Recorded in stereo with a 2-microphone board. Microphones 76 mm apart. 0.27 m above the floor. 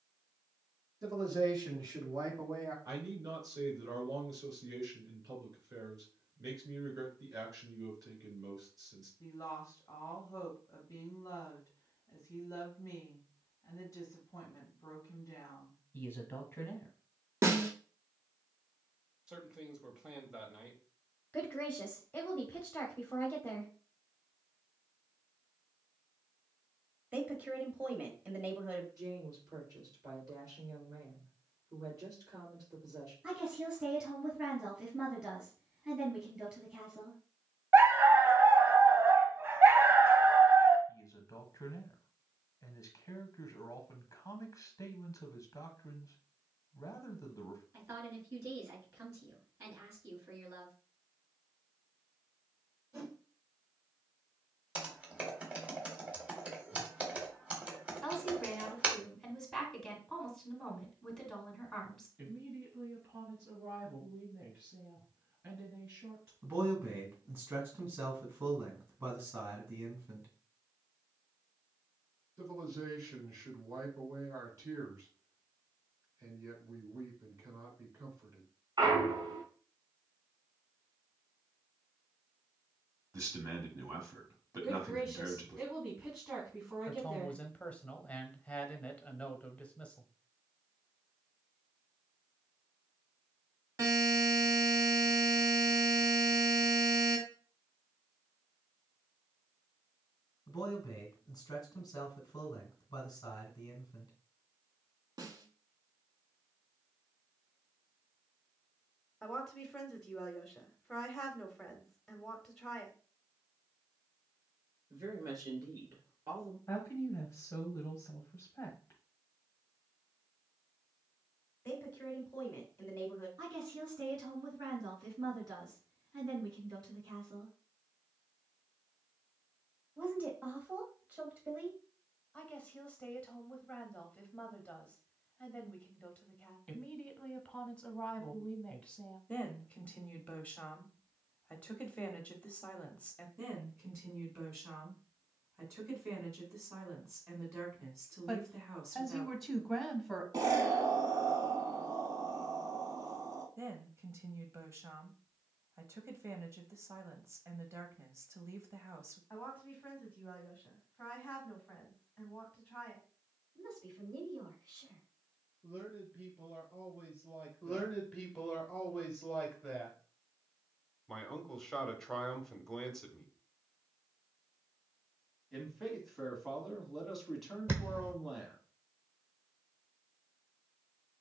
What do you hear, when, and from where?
1.0 s a man speaking: 60° right (ahead or behind), 3 m; by 2.8 s 50° right (ahead or behind), 1.9 m
2.9 s a man speaking: 45° right (ahead or behind), 3 m
9.2 s a woman speaking: 40° left (ahead or behind), 1.6 m
15.9 s a man speaking: 25° left (ahead or behind), 1.2 m
17.4 s a snare drum: 35° right (ahead or behind), 1.2 m
19.3 s a man speaking: 10° right (ahead or behind), 1.2 m
21.3 s a woman speaking: 25° left (ahead or behind), 1.1 m
27.1 s a woman speaking: 20° right (ahead or behind), 1.2 m
29.0 s a woman speaking: 50° right (ahead or behind), 4 m
33.2 s a woman speaking: 15° right (ahead or behind), 2.5 m
37.7 s a dog barking: 30° right (ahead or behind), 0.6 m
40.9 s a man speaking: 45° left (ahead or behind), 1.3 m
47.7 s a woman speaking: 40° right (ahead or behind), 4 m
52.9 s a whoosh: 45° right (ahead or behind), 4 m
54.8 s typing on a keyboard: 15° right (ahead or behind), 1.2 m
58.0 s a woman speaking: 5° left (ahead or behind), 2.5 m
62.2 s a woman speaking: 35° right (ahead or behind), 3 m
66.4 s a man speaking: 30° right (ahead or behind), 3 m
72.4 s a man speaking: 45° right (ahead or behind), 3 m
78.8 s a clunk: 65° right (ahead or behind), 1.6 m
83.1 s a man speaking: 40° right (ahead or behind), 2 m
84.6 s a woman speaking: 20° right (ahead or behind), 2.5 m
86.9 s a man speaking: 20° left (ahead or behind), 1.0 m
93.8 s a buzzer: 40° right (ahead or behind), 2 m
100.5 s a man speaking: 45° left (ahead or behind), 1.9 m
105.2 s a snare drum: 50° right (ahead or behind), 0.9 m
109.2 s a woman speaking: 5° left (ahead or behind), 1.0 m
114.9 s a woman speaking: 50° right (ahead or behind), 3.5 m
116.7 s a woman speaking: 35° left (ahead or behind), 1.4 m
121.7 s a woman speaking: 25° left (ahead or behind), 2 m
123.4 s a woman speaking: 60° right (ahead or behind), 3 m
130.0 s a woman speaking: 20° right (ahead or behind), 1.6 m
132.3 s a woman speaking: 20° left (ahead or behind), 1.2 m
136.7 s a woman speaking: 15° left (ahead or behind), 1.1 m
139.3 s a woman speaking: 20° left (ahead or behind), 0.9 m
143.4 s a woman speaking: 35° right (ahead or behind), 2.5 m
148.3 s a woman speaking: centre (ahead or behind), 1.4 m
150.3 s an explosion: 50° right (ahead or behind), 1.0 m
153.6 s a woman speaking: 35° right (ahead or behind), 1.1 m
159.3 s a woman speaking: 20° left (ahead or behind), 2.5 m
163.6 s a woman speaking: 55° right (ahead or behind), 3 m
165.6 s a man speaking: 25° right (ahead or behind), 3 m
167.6 s a man speaking: centre (ahead or behind), 1.1 m
171.1 s a man speaking: 5° left (ahead or behind), 0.9 m
175.5 s a man speaking: centre (ahead or behind), 1.8 m
177.7 s a thud: 25° right (ahead or behind), 1.2 m